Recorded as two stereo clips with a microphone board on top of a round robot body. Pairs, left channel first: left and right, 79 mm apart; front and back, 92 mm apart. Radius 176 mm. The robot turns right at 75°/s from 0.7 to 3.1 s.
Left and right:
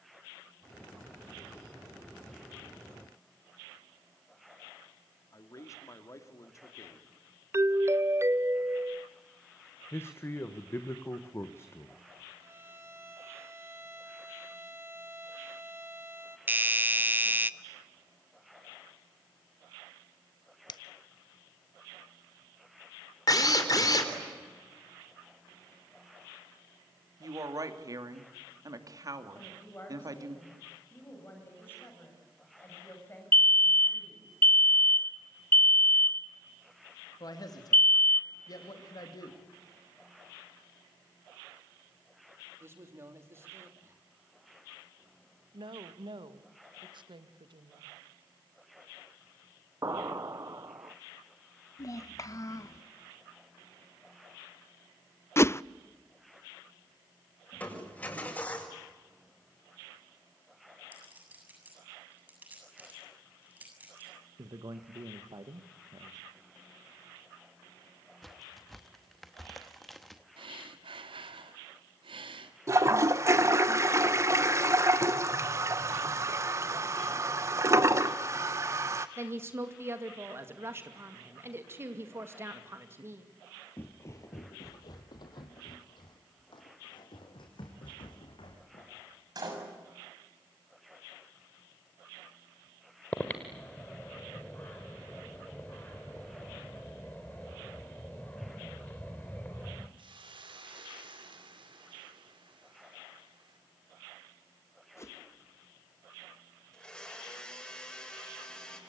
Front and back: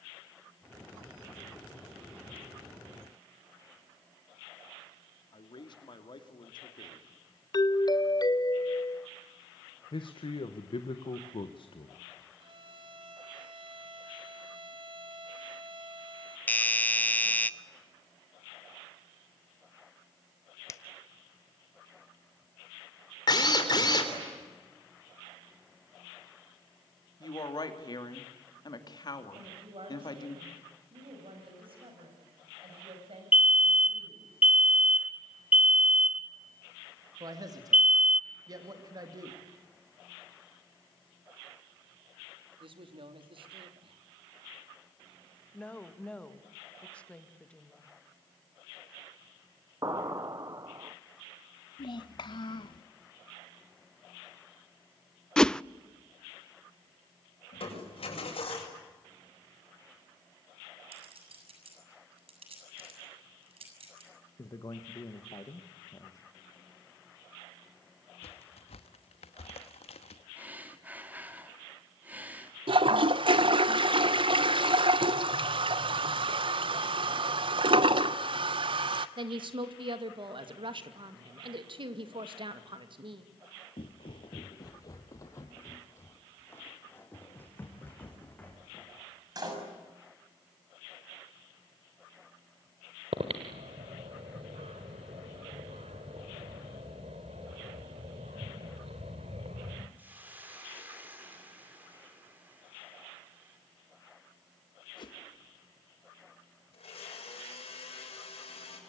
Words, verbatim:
I raised my rifle and took aim. History of the Biblical Float Store. You are right, Herring. I'm a coward. And if I do... You will one day discover it and feel thankful and pleased. So I hesitate. Yet what could I do? This was known as the stable. No, no, exclaimed Virginia. Becca. Is there going to be any fighting? No. Then he smote the other bull as it rushed upon him, and it too he forced down upon its knee.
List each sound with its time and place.
5.3 s a man speaking: 40° left, 2.5 m
7.5 s a doorbell: 35° right, 0.8 m
9.9 s a man speaking: 30° left, 1.2 m
12.4 s a violin: 150° right, 2.5 m
16.5 s a doorbell: 50° right, 1.2 m
20.7 s a finger snap: 60° left, 0.5 m
23.3 s a drill: 45° left, 3.5 m
27.2 s a woman speaking: 45° right, 3 m
29.4 s a woman speaking: 155° left, 7.5 m
33.3 s a fire alarm: 120° left, 0.9 m
37.2 s a man speaking: 130° left, 2.5 m
42.6 s a man speaking: 150° right, 2.5 m
45.5 s a woman speaking: 75° right, 2 m
49.8 s an explosion: 130° right, 1.3 m
51.8 s a child speaking: 40° left, 0.7 m
55.4 s a whoosh: 75° left, 0.6 m
57.5 s crushing: 20° left, 7.5 m
60.9 s a clink: 160° right, 7.5 m
64.4 s a man speaking: 50° right, 1.7 m
68.2 s a crack: 5° left, 0.8 m
70.4 s breathing: 105° right, 1.3 m
72.7 s a toilet flushing: 145° right, 0.6 m
79.2 s a woman speaking: 150° right, 2.5 m
83.8 s footsteps: 25° left, 1.5 m; by 88.9 s 75° left, 5.5 m
89.3 s a door slam: 130° right, 7.5 m
93.1 s breathing: 165° left, 1.0 m
100.0 s a hiss: 105° right, 3.5 m
105.0 s a whoosh: 35° left, 2.5 m
106.7 s a blender: 10° left, 7 m